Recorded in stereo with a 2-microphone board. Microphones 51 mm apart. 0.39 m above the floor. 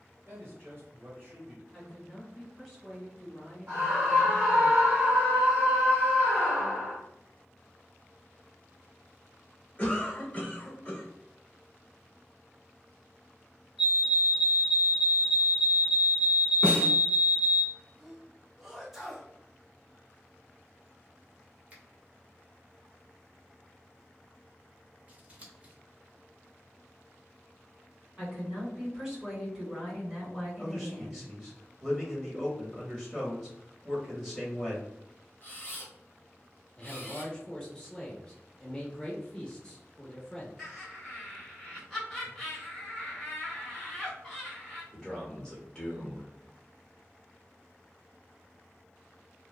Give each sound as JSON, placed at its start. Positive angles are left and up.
{"t": 0.3, "sound": "a man speaking", "side_deg": -50, "distance_m": 1.6}
{"t": 1.7, "sound": "a woman speaking", "side_deg": -5, "distance_m": 1.3}
{"t": 3.7, "sound": "a scream", "side_deg": -20, "distance_m": 1.1}
{"t": 9.8, "sound": "a cough", "side_deg": 25, "distance_m": 0.9}
{"t": 13.8, "sound": "a fire alarm", "side_deg": -10, "distance_m": 1.8}
{"t": 16.6, "sound": "a snare drum", "side_deg": 20, "distance_m": 1.2}
{"t": 18.0, "sound": "a sneeze", "side_deg": -5, "distance_m": 1.2}
{"t": 21.7, "sound": "a finger snap", "side_deg": -25, "distance_m": 0.9}
{"t": 25.1, "sound": "scissors", "side_deg": -25, "distance_m": 0.8}
{"t": 28.2, "sound": "a woman speaking", "side_deg": -15, "distance_m": 1.9}
{"t": 30.6, "sound": "a man speaking", "side_deg": -10, "distance_m": 1.3}
{"t": 35.4, "sound": "a camera shutter", "side_deg": 30, "distance_m": 1.1}
{"t": 36.8, "sound": "a man speaking", "side_deg": 15, "distance_m": 0.8}
{"t": 40.6, "sound": "laughter", "side_deg": 5, "distance_m": 1.4}
{"t": 44.9, "sound": "a man speaking", "side_deg": 5, "distance_m": 0.9}